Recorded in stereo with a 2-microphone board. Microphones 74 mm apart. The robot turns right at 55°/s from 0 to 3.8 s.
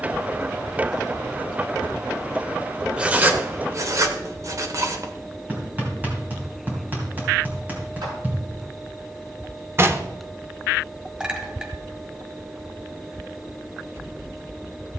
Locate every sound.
3.0 s writing: 15° right (ahead or behind), 0.9 m; by 5.1 s 50° right (ahead or behind), 0.9 m
5.5 s hammering: 25° right (ahead or behind), 3 m
8.0 s a clap: 75° right (ahead or behind), 4 m
9.8 s knocking: 35° right (ahead or behind), 0.7 m
11.2 s a clink: 15° right (ahead or behind), 1.4 m
13.9 s an explosion: 35° right (ahead or behind), 0.9 m